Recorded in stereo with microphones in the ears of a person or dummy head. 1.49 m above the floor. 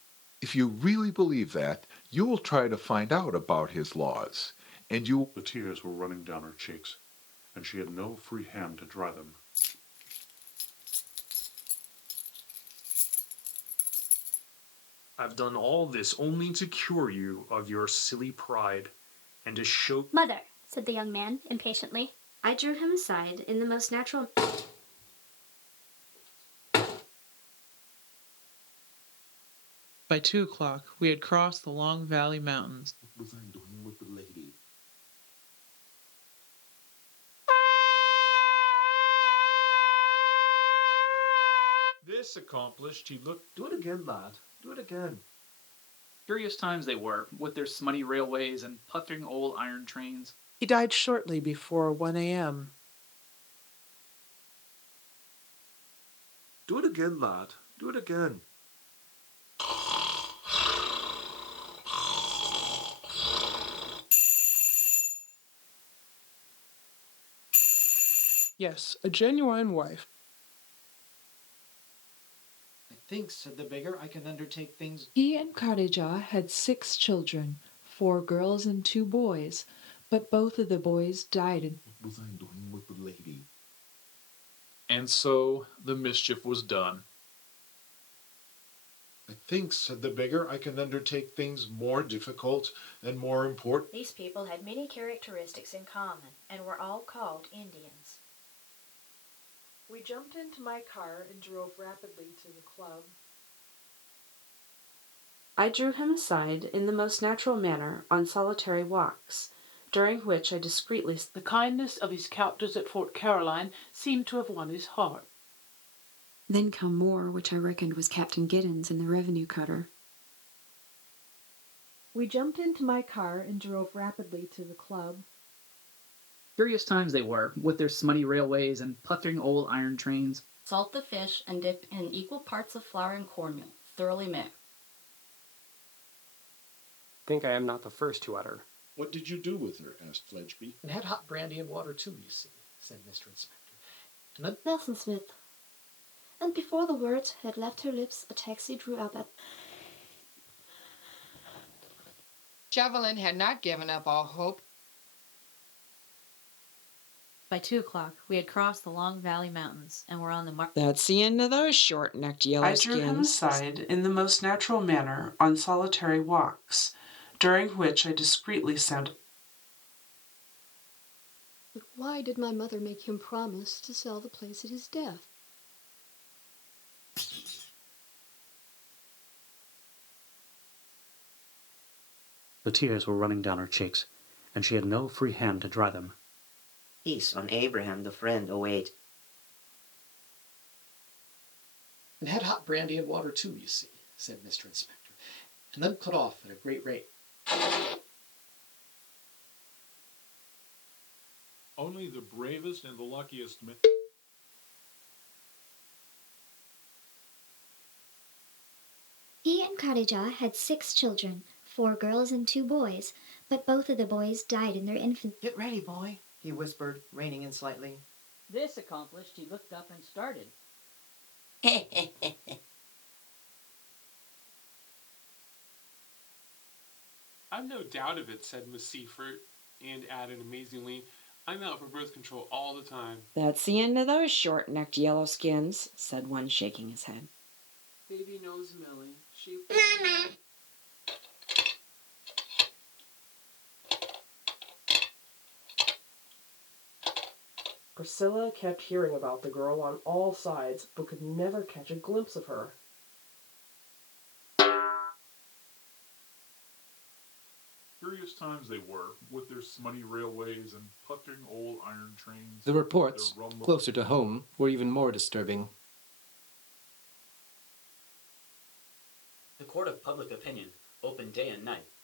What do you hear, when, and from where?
0.4 s a man speaking: centre (ahead or behind), 0.7 m
5.3 s a man speaking: 5° left (ahead or behind), 1.6 m
9.6 s keys jangling: 55° left (ahead or behind), 1.1 m
15.2 s a man speaking: 65° left (ahead or behind), 1.6 m
20.1 s a woman speaking: 15° right (ahead or behind), 1.2 m
22.4 s a woman speaking: 65° right (ahead or behind), 1.3 m
24.4 s a door slam: 20° left (ahead or behind), 2 m
30.1 s a woman speaking: 55° right (ahead or behind), 0.5 m
33.0 s a man speaking: 25° left (ahead or behind), 2.5 m
37.5 s a trumpet: 65° left (ahead or behind), 0.6 m
42.0 s a man speaking: 80° right, 1.2 m
43.6 s a man speaking: 10° right (ahead or behind), 2.5 m
46.3 s a man speaking: centre (ahead or behind), 1.3 m
50.6 s a woman speaking: 5° left (ahead or behind), 0.7 m
56.7 s a man speaking: 80° right, 0.9 m
59.6 s snoring: centre (ahead or behind), 3 m
64.1 s a doorbell: 75° left (ahead or behind), 2 m
68.6 s a woman speaking: 35° left (ahead or behind), 0.6 m
72.9 s a man speaking: 5° right (ahead or behind), 2.5 m
75.2 s a woman speaking: 50° left (ahead or behind), 0.7 m
81.8 s a man speaking: 40° left (ahead or behind), 1.7 m
84.9 s a man speaking: 35° left (ahead or behind), 1.3 m
89.3 s a man speaking: 15° left (ahead or behind), 2.5 m
93.9 s a woman speaking: 5° left (ahead or behind), 2.5 m
99.9 s a woman speaking: 15° left (ahead or behind), 2.5 m
105.6 s a woman speaking: 30° right (ahead or behind), 1.2 m
111.3 s a woman speaking: 5° left (ahead or behind), 1.9 m
116.5 s a woman speaking: 80° right, 0.9 m
122.2 s a woman speaking: 35° right (ahead or behind), 0.8 m
126.6 s a man speaking: 15° right (ahead or behind), 0.5 m
130.7 s a woman speaking: 10° right (ahead or behind), 2.5 m
137.3 s a man speaking: 25° right (ahead or behind), 0.6 m
139.0 s a man speaking: 40° right (ahead or behind), 1.4 m
140.8 s a man speaking: 5° right (ahead or behind), 2.5 m
144.7 s a woman speaking: 10° right (ahead or behind), 2.5 m
149.4 s whispering: 35° left (ahead or behind), 1.0 m
152.7 s a woman speaking: 50° left (ahead or behind), 1.1 m
157.5 s a woman speaking: 50° left (ahead or behind), 0.9 m
160.8 s a woman speaking: 35° left (ahead or behind), 0.5 m
162.6 s a woman speaking: 5° left (ahead or behind), 3.5 m
171.8 s a woman speaking: 25° left (ahead or behind), 1.0 m
177.2 s a clunk: 10° left (ahead or behind), 1.4 m
182.7 s a man speaking: 15° right (ahead or behind), 0.6 m
187.1 s a man speaking: 20° left (ahead or behind), 2.0 m
192.2 s a man speaking: 45° right (ahead or behind), 2.5 m
197.5 s a gunshot: 10° left (ahead or behind), 2 m
201.8 s a man speaking: 40° left (ahead or behind), 1.6 m
203.8 s a cowbell: 50° left (ahead or behind), 0.5 m
209.4 s a woman speaking: 45° right (ahead or behind), 1.1 m
215.4 s a man speaking: 10° right (ahead or behind), 2 m
218.5 s a man speaking: 15° left (ahead or behind), 1.6 m
221.6 s laughter: 25° left (ahead or behind), 2.5 m
227.5 s a man speaking: 10° left (ahead or behind), 3 m
233.4 s a woman speaking: 40° right (ahead or behind), 0.8 m
238.1 s a woman speaking: 55° left (ahead or behind), 3 m
239.7 s a child speaking: 50° right (ahead or behind), 0.6 m
241.1 s a dropped coin: 10° left (ahead or behind), 3.5 m
248.0 s a woman speaking: 20° right (ahead or behind), 1.4 m
254.6 s a snare drum: 30° left (ahead or behind), 1.3 m
258.0 s a man speaking: 35° left (ahead or behind), 2.5 m
262.7 s a man speaking: 35° right (ahead or behind), 0.7 m
269.6 s a man speaking: 55° left (ahead or behind), 3 m